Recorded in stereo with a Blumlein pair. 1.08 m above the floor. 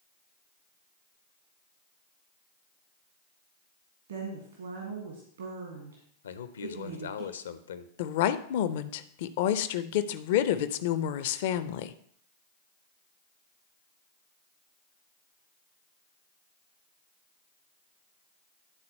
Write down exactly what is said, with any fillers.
Then the flannel was burned. I hope he has left Alice something. The right moment, the oyster gets rid of its numerous family.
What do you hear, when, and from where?
4.1 s a woman speaking: 65° right, 1.6 m
6.2 s a man speaking: 65° left, 0.7 m
8.0 s a woman speaking: 50° left, 0.5 m